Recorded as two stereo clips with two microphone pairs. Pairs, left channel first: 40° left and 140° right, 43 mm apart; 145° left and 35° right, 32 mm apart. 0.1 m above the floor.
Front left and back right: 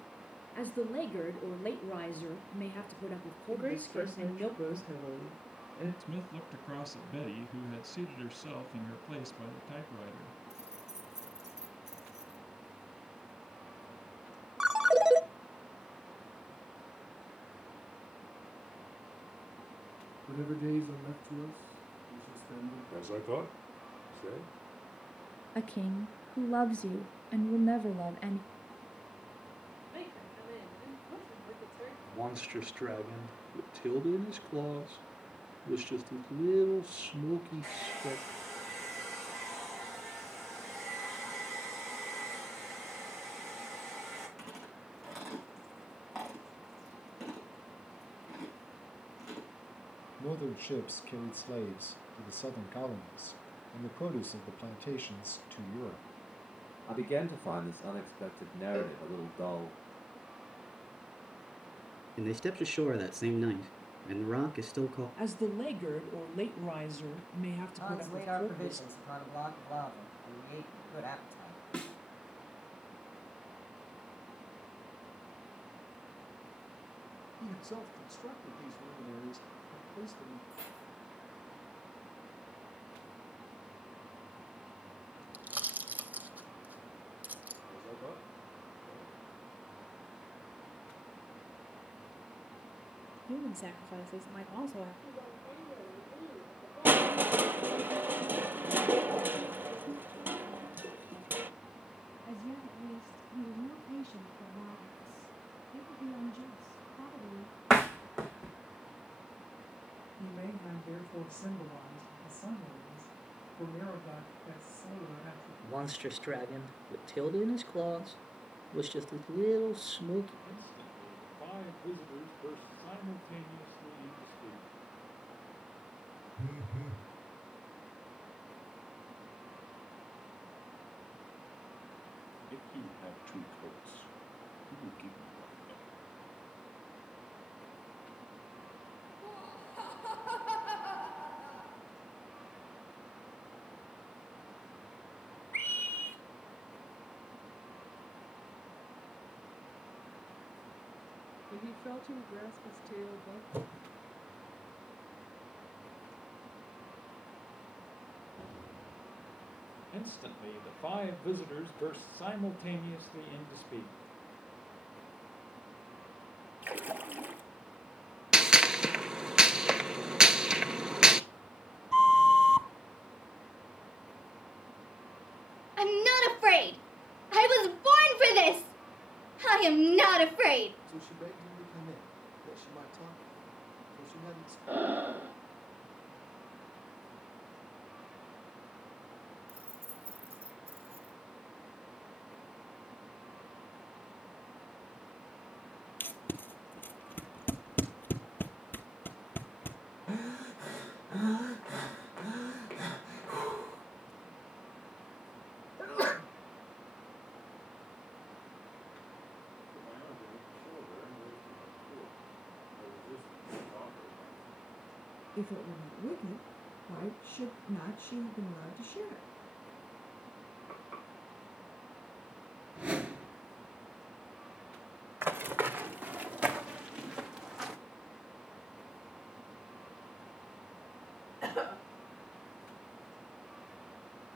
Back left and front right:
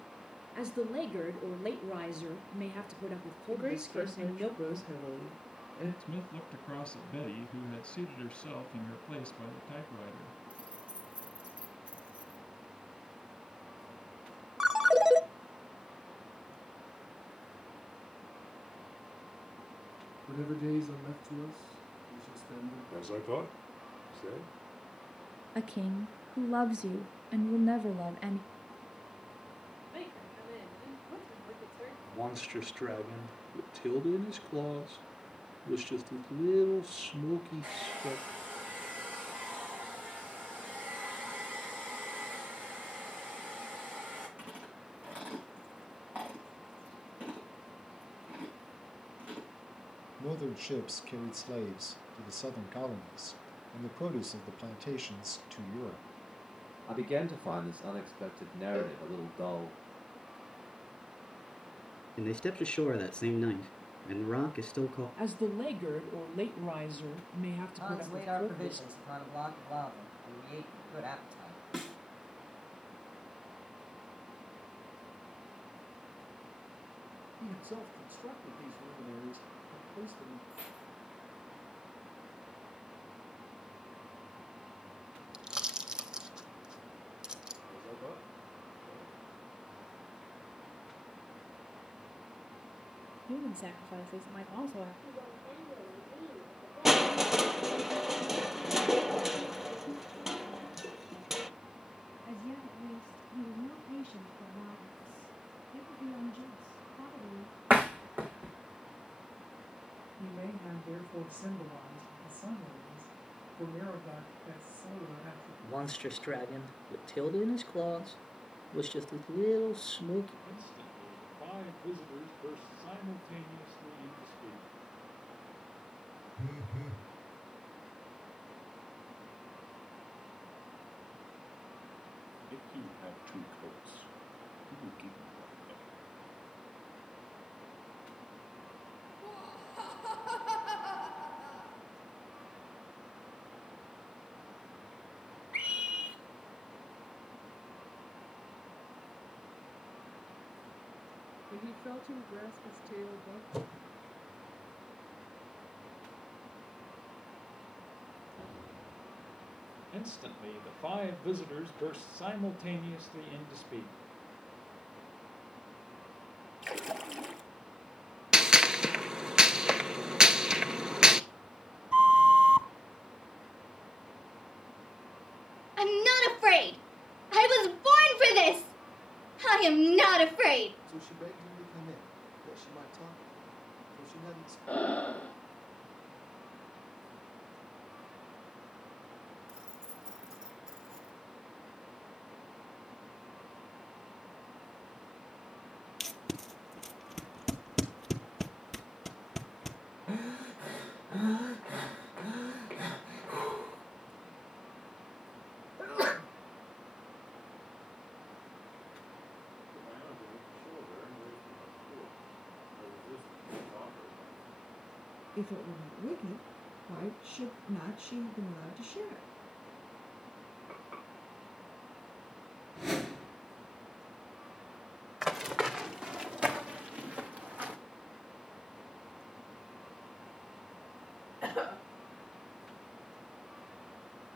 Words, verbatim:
as the laggard or late riser may have to put up with cold biscuits and milk rose heavily. Ed Smith looked across at Betty, who had seated herself in her place by the typewriter. Whatever days are left to us, we shall spend with. As I thought, say. A king who loves you and will never love any. Wait, come in. Monstrous dragon with Tilda in his claws was just a little smoky speck. Northern ships carried slaves to the southern colonies and the produce of the plantations to Europe. I began to find this unexpected narrative a little dull. And they stepped ashore that same night, and the rock is still called... As the laggard or late riser may have to put up with our provisions upon a block of lava, and we ate with good appetite. He himself constructed these luminaries and placed them. Human sacrifices might also happen. As yet, at least, he was more patient than Margaret's. It would be unjust, probably. He may have therefore symbolized the sun rays for Merodach as solar attributes. Monstrous dragon with Tilda in his claws was just a little smoky. Five visitors burst simultaneously into speech. If you have two coats, who will give you one of them? And he felt him grasp his tail above. Instantly, the five visitors burst simultaneously into speech. I'm not afraid! I was born for this! I am not afraid! So she begged him to come in, that she might talk with him, for she hadn't spoken. If it were not wicked, why should not she have been allowed to share it?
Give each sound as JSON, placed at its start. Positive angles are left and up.
{"t": 0.6, "sound": "a woman speaking", "azimuth_deg": 10, "distance_m": 1.7}
{"t": 3.5, "sound": "a woman speaking", "azimuth_deg": -90, "distance_m": 2.5}
{"t": 6.0, "sound": "a man speaking", "azimuth_deg": 125, "distance_m": 1.8}
{"t": 10.5, "sound": "keys jangling", "azimuth_deg": -65, "distance_m": 1.9}
{"t": 14.6, "sound": "a ringtone", "azimuth_deg": -85, "distance_m": 0.5}
{"t": 20.3, "sound": "a man speaking", "azimuth_deg": -95, "distance_m": 5.0}
{"t": 22.9, "sound": "a man speaking", "azimuth_deg": -85, "distance_m": 2.5}
{"t": 25.6, "sound": "a woman speaking", "azimuth_deg": 0, "distance_m": 1.2}
{"t": 29.9, "sound": "a woman speaking", "azimuth_deg": -70, "distance_m": 7.5}
{"t": 32.1, "sound": "a man speaking", "azimuth_deg": -95, "distance_m": 1.5}
{"t": 37.6, "sound": "a hair dryer", "azimuth_deg": -45, "distance_m": 8.0}
{"t": 44.4, "sound": "chewing", "azimuth_deg": -50, "distance_m": 7.0}
{"t": 50.2, "sound": "a man speaking", "azimuth_deg": 40, "distance_m": 1.6}
{"t": 56.9, "sound": "a man speaking", "azimuth_deg": 15, "distance_m": 3.5}
{"t": 58.7, "sound": "a cowbell", "azimuth_deg": -40, "distance_m": 9.5}
{"t": 62.2, "sound": "a man speaking", "azimuth_deg": 150, "distance_m": 1.6}
{"t": 65.2, "sound": "a woman speaking", "azimuth_deg": -40, "distance_m": 2.0}
{"t": 67.8, "sound": "a man speaking", "azimuth_deg": 5, "distance_m": 3.5}
{"t": 71.7, "sound": "a snare drum", "azimuth_deg": 20, "distance_m": 1.8}
{"t": 77.4, "sound": "a man speaking", "azimuth_deg": -45, "distance_m": 3.5}
{"t": 80.5, "sound": "keys jangling", "azimuth_deg": -40, "distance_m": 8.0}
{"t": 85.3, "sound": "a pop", "azimuth_deg": -95, "distance_m": 0.9}
{"t": 87.7, "sound": "a man speaking", "azimuth_deg": -65, "distance_m": 2.5}
{"t": 93.3, "sound": "a woman speaking", "azimuth_deg": -60, "distance_m": 2.5}
{"t": 95.0, "sound": "a woman speaking", "azimuth_deg": -15, "distance_m": 7.5}
{"t": 96.8, "sound": "crushing", "azimuth_deg": -110, "distance_m": 0.5}
{"t": 102.2, "sound": "a woman speaking", "azimuth_deg": -40, "distance_m": 9.5}
{"t": 107.7, "sound": "a door slam", "azimuth_deg": -45, "distance_m": 4.5}
{"t": 110.2, "sound": "a woman speaking", "azimuth_deg": -30, "distance_m": 7.0}
{"t": 115.6, "sound": "a man speaking", "azimuth_deg": 160, "distance_m": 1.1}
{"t": 120.5, "sound": "a man speaking", "azimuth_deg": 0, "distance_m": 2.5}
{"t": 126.4, "sound": "a phone buzzing", "azimuth_deg": -95, "distance_m": 3.5}
{"t": 132.5, "sound": "a man speaking", "azimuth_deg": -20, "distance_m": 2.5}
{"t": 139.2, "sound": "laughter", "azimuth_deg": 30, "distance_m": 2.0}
{"t": 145.5, "sound": "a scream", "azimuth_deg": 0, "distance_m": 3.0}
{"t": 151.5, "sound": "a woman speaking", "azimuth_deg": -25, "distance_m": 2.0}
{"t": 153.5, "sound": "a whoosh", "azimuth_deg": -105, "distance_m": 1.8}
{"t": 158.4, "sound": "an explosion", "azimuth_deg": -30, "distance_m": 7.0}
{"t": 159.9, "sound": "a man speaking", "azimuth_deg": 5, "distance_m": 2.5}
{"t": 166.6, "sound": "a splash", "azimuth_deg": -110, "distance_m": 1.3}
{"t": 168.3, "sound": "a gunshot", "azimuth_deg": -85, "distance_m": 0.6}
{"t": 171.9, "sound": "a flute", "azimuth_deg": -75, "distance_m": 0.8}
{"t": 175.8, "sound": "a shout", "azimuth_deg": -90, "distance_m": 2.0}
{"t": 180.9, "sound": "a man speaking", "azimuth_deg": -80, "distance_m": 3.0}
{"t": 184.7, "sound": "breathing", "azimuth_deg": 175, "distance_m": 0.8}
{"t": 189.5, "sound": "keys jangling", "azimuth_deg": -95, "distance_m": 2.0}
{"t": 196.0, "sound": "tape being pulled", "azimuth_deg": 60, "distance_m": 0.8}
{"t": 200.1, "sound": "breathing", "azimuth_deg": -45, "distance_m": 4.5}
{"t": 205.8, "sound": "a sneeze", "azimuth_deg": -15, "distance_m": 3.0}
{"t": 209.7, "sound": "a man speaking", "azimuth_deg": -25, "distance_m": 8.5}
{"t": 213.4, "sound": "a whoosh", "azimuth_deg": -40, "distance_m": 6.0}
{"t": 215.4, "sound": "a woman speaking", "azimuth_deg": 20, "distance_m": 2.5}
{"t": 220.7, "sound": "frying", "azimuth_deg": -55, "distance_m": 7.5}
{"t": 222.8, "sound": "a whoosh", "azimuth_deg": -110, "distance_m": 1.0}
{"t": 225.2, "sound": "running footsteps", "azimuth_deg": -110, "distance_m": 1.8}
{"t": 231.4, "sound": "a cough", "azimuth_deg": -55, "distance_m": 7.0}